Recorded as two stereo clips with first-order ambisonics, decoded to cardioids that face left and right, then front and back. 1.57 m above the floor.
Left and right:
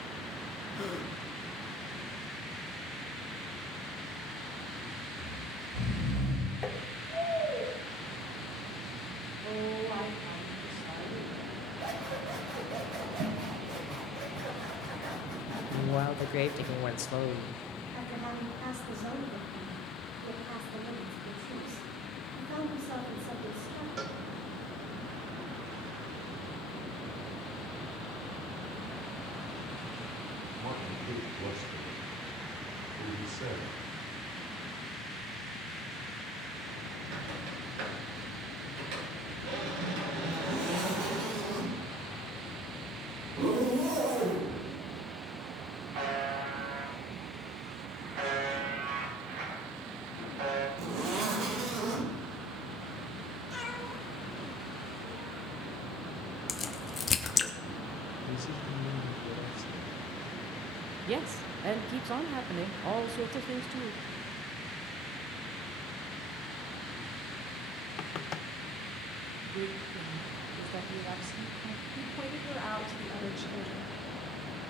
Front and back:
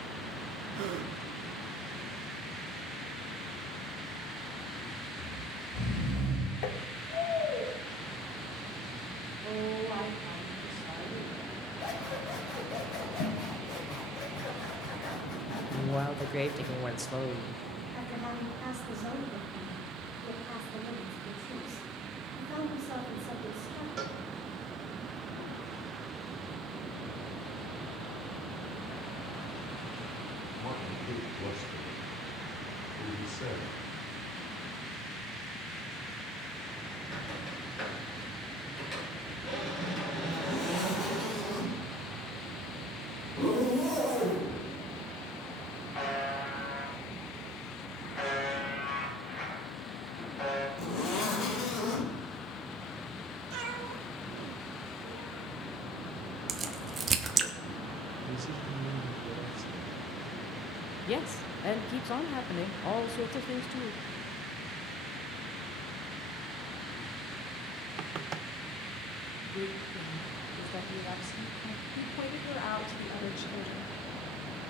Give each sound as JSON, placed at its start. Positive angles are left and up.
{"t": 0.7, "sound": "a gasp", "azimuth_deg": 165, "distance_m": 1.0}
{"t": 5.2, "sound": "snoring", "azimuth_deg": -40, "distance_m": 4.5}
{"t": 6.6, "sound": "tapping", "azimuth_deg": 10, "distance_m": 1.0}
{"t": 9.4, "sound": "a woman speaking", "azimuth_deg": -110, "distance_m": 4.5}
{"t": 11.8, "sound": "scissors", "azimuth_deg": -50, "distance_m": 4.0}
{"t": 15.7, "sound": "a man speaking", "azimuth_deg": 85, "distance_m": 0.9}
{"t": 17.9, "sound": "a woman speaking", "azimuth_deg": -110, "distance_m": 5.0}
{"t": 24.0, "sound": "a cowbell", "azimuth_deg": -135, "distance_m": 1.4}
{"t": 30.6, "sound": "a man speaking", "azimuth_deg": -50, "distance_m": 5.5}
{"t": 37.1, "sound": "a squeak", "azimuth_deg": -85, "distance_m": 6.5}
{"t": 40.3, "sound": "a zipper", "azimuth_deg": -75, "distance_m": 8.0}
{"t": 45.9, "sound": "a buzzer", "azimuth_deg": -75, "distance_m": 5.5}
{"t": 50.8, "sound": "a zipper", "azimuth_deg": -50, "distance_m": 3.0}
{"t": 53.5, "sound": "a cat meowing", "azimuth_deg": 175, "distance_m": 2.0}
{"t": 56.5, "sound": "a crack", "azimuth_deg": 140, "distance_m": 1.0}
{"t": 58.3, "sound": "a man speaking", "azimuth_deg": 115, "distance_m": 0.7}
{"t": 61.1, "sound": "a woman speaking", "azimuth_deg": -40, "distance_m": 0.6}
{"t": 68.0, "sound": "knocking", "azimuth_deg": 135, "distance_m": 0.5}
{"t": 69.5, "sound": "a woman speaking", "azimuth_deg": -60, "distance_m": 1.6}
{"t": 72.0, "sound": "a woman speaking", "azimuth_deg": 0, "distance_m": 1.2}